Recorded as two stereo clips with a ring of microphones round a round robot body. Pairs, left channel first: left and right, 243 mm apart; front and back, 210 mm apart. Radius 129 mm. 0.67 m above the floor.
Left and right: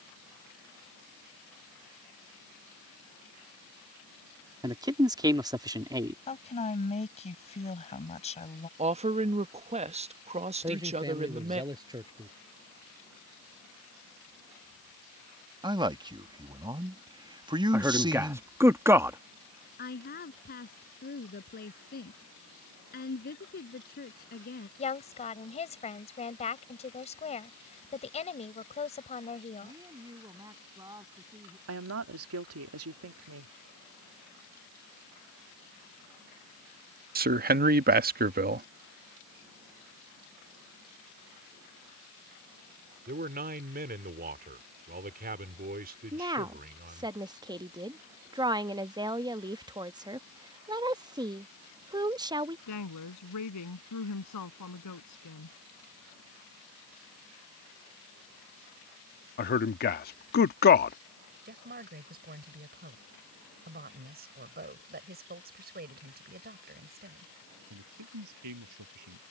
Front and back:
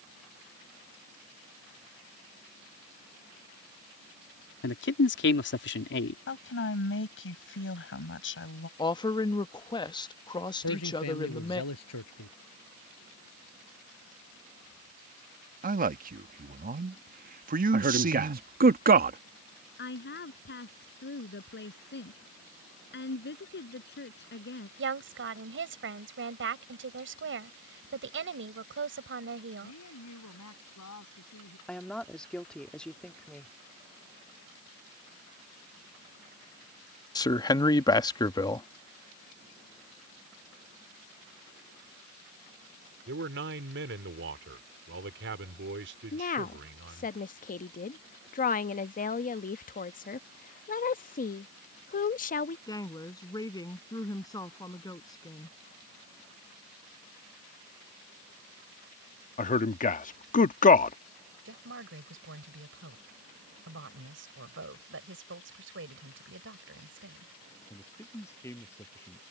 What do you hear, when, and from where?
4.6 s a man speaking: 20° right
6.3 s a woman speaking: 25° left
8.8 s a woman speaking: 50° right
10.6 s a man speaking: 15° right
15.6 s a man speaking: 155° right
17.7 s a man speaking: 165° right
19.8 s a woman speaking: 35° left
24.8 s a woman speaking: 155° left
29.6 s a woman speaking: 15° right
31.7 s a woman speaking: 85° right
37.1 s a man speaking: 65° right
43.1 s a man speaking: 145° right
46.1 s a woman speaking: 25° right
52.7 s a woman speaking: 75° left
59.4 s a man speaking: 45° left
61.5 s a woman speaking: 140° right
67.7 s a man speaking: 80° right